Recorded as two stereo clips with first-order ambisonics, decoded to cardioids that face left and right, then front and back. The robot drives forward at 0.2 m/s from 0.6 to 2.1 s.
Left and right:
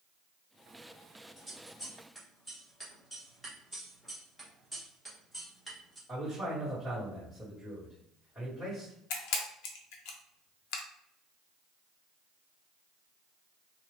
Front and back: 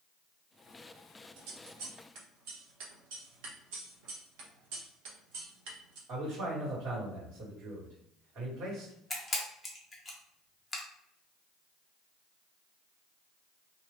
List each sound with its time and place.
1.4 s scissors: 175° left, 0.8 m
6.1 s a man speaking: 170° left, 1.8 m
9.1 s a camera shutter: 85° left, 0.7 m